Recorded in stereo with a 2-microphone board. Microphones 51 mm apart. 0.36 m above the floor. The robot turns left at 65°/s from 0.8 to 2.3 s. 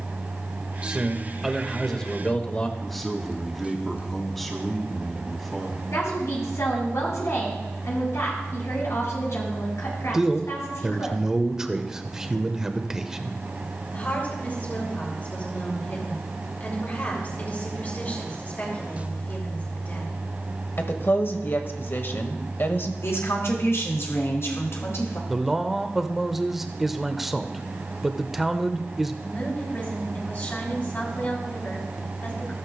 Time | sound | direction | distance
0.8 | a man speaking | 130° right | 1.2 m
2.8 | a man speaking | 5° left (ahead or behind) | 2.5 m
5.9 | a woman speaking | 70° left (ahead or behind) | 5.5 m
10.1 | a man speaking | 10° right (ahead or behind) | 0.9 m
13.9 | a woman speaking | 35° left (ahead or behind) | 6 m
20.8 | a woman speaking | 45° left (ahead or behind) | 1.3 m
23.0 | a woman speaking | 60° left (ahead or behind) | 3.5 m
25.3 | a man speaking | 5° right (ahead or behind) | 0.8 m
29.2 | a woman speaking | 40° left (ahead or behind) | 5 m